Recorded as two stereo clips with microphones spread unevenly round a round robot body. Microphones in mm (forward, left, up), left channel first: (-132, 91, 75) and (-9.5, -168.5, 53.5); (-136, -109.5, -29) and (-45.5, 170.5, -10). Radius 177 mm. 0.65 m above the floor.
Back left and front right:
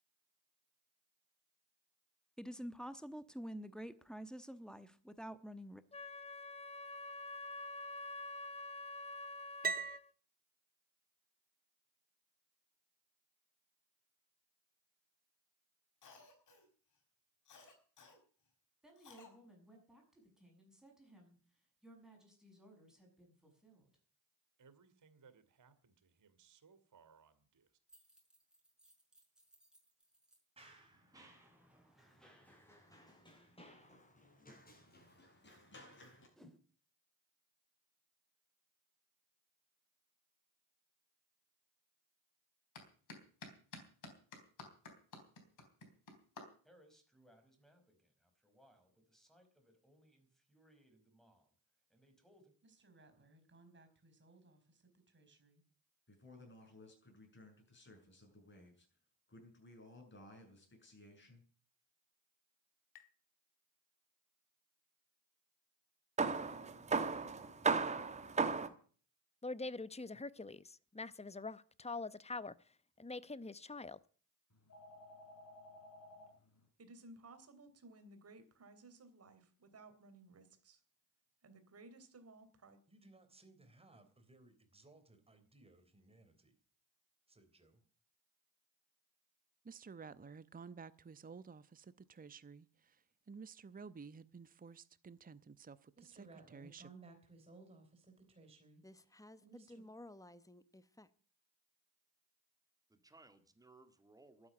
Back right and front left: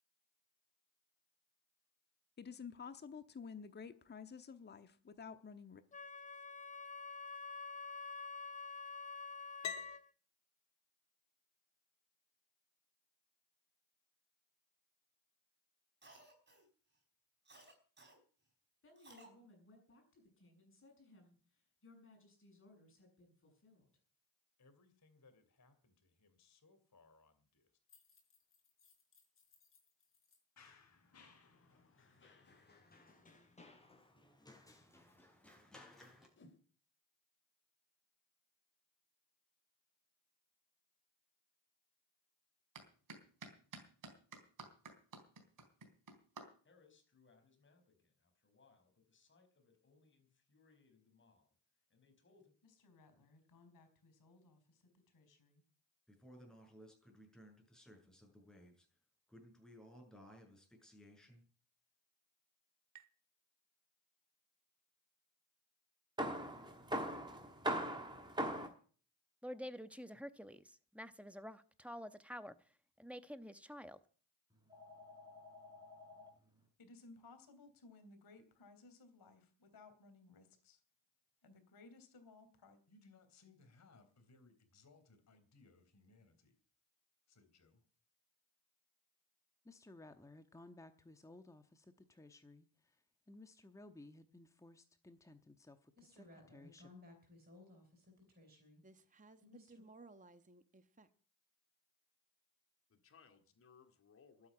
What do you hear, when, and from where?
2.4 s a woman speaking: 155° right, 0.9 m
5.9 s a flute: 175° right, 0.8 m
9.6 s a piano: 120° right, 1.0 m
16.0 s a cough: 125° left, 5 m
18.8 s a woman speaking: 155° right, 6.5 m
24.6 s a man speaking: 65° right, 2 m
27.9 s keys jangling: 150° right, 5.5 m
30.6 s running footsteps: 135° right, 5.5 m; by 36.3 s 160° left, 7.5 m
36.4 s a whoosh: 155° right, 2 m
42.8 s a clap: 85° left, 3.5 m
46.6 s a man speaking: 155° right, 5 m
52.6 s a woman speaking: 115° right, 4.5 m
56.1 s a man speaking: 165° left, 7 m
63.0 s tapping: 95° left, 1.1 m
66.2 s hammering: 5° right, 1.1 m
69.4 s a woman speaking: 160° left, 0.6 m
74.5 s a phone ringing: 150° left, 5 m
76.8 s a woman speaking: 100° right, 3 m
82.9 s a man speaking: 135° right, 3.5 m
89.7 s a woman speaking: 40° right, 0.7 m
96.0 s a woman speaking: 5° left, 3.5 m
98.8 s a woman speaking: 45° left, 0.7 m
102.9 s a man speaking: 140° right, 2.0 m